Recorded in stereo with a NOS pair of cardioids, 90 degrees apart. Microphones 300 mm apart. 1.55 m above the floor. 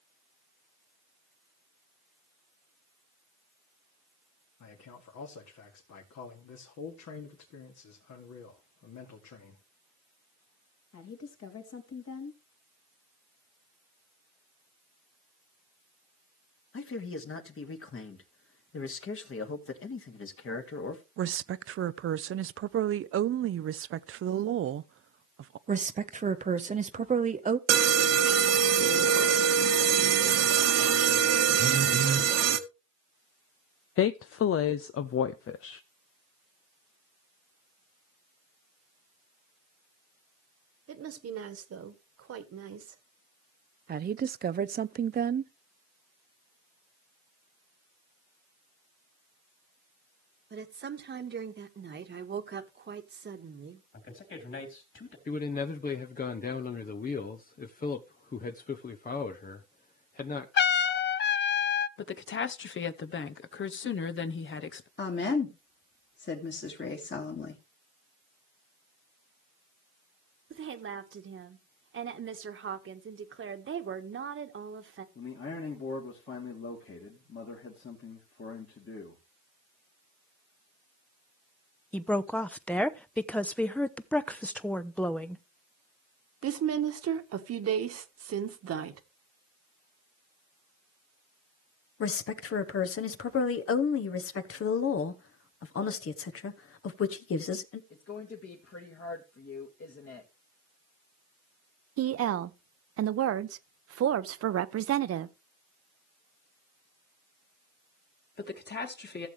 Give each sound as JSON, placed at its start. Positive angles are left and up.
{"t": 4.6, "sound": "a man speaking", "azimuth_deg": 65, "distance_m": 2.5}
{"t": 10.9, "sound": "a woman speaking", "azimuth_deg": 55, "distance_m": 3.0}
{"t": 16.7, "sound": "a man speaking", "azimuth_deg": 45, "distance_m": 1.9}
{"t": 21.2, "sound": "a woman speaking", "azimuth_deg": -45, "distance_m": 0.6}
{"t": 25.7, "sound": "a woman speaking", "azimuth_deg": -25, "distance_m": 0.7}
{"t": 27.7, "sound": "an alarm", "azimuth_deg": -60, "distance_m": 1.3}
{"t": 31.6, "sound": "a phone buzzing", "azimuth_deg": -25, "distance_m": 1.1}
{"t": 34.0, "sound": "a woman speaking", "azimuth_deg": 45, "distance_m": 0.6}
{"t": 40.9, "sound": "a woman speaking", "azimuth_deg": -50, "distance_m": 1.5}
{"t": 43.9, "sound": "a woman speaking", "azimuth_deg": -30, "distance_m": 0.5}
{"t": 50.5, "sound": "a woman speaking", "azimuth_deg": -35, "distance_m": 1.4}
{"t": 53.9, "sound": "a man speaking", "azimuth_deg": 40, "distance_m": 4.0}
{"t": 55.3, "sound": "a man speaking", "azimuth_deg": 30, "distance_m": 0.8}
{"t": 60.6, "sound": "a trumpet", "azimuth_deg": 35, "distance_m": 0.6}
{"t": 62.0, "sound": "a woman speaking", "azimuth_deg": 40, "distance_m": 0.9}
{"t": 65.0, "sound": "a woman speaking", "azimuth_deg": 35, "distance_m": 2.5}
{"t": 70.5, "sound": "a woman speaking", "azimuth_deg": -45, "distance_m": 1.4}
{"t": 75.2, "sound": "a man speaking", "azimuth_deg": 40, "distance_m": 2.5}
{"t": 81.9, "sound": "a woman speaking", "azimuth_deg": 5, "distance_m": 0.8}
{"t": 86.4, "sound": "a woman speaking", "azimuth_deg": -55, "distance_m": 1.4}
{"t": 92.0, "sound": "a woman speaking", "azimuth_deg": 45, "distance_m": 1.1}
{"t": 97.9, "sound": "a woman speaking", "azimuth_deg": 50, "distance_m": 2.0}
{"t": 102.0, "sound": "a woman speaking", "azimuth_deg": -55, "distance_m": 0.8}
{"t": 108.4, "sound": "a woman speaking", "azimuth_deg": 35, "distance_m": 2.0}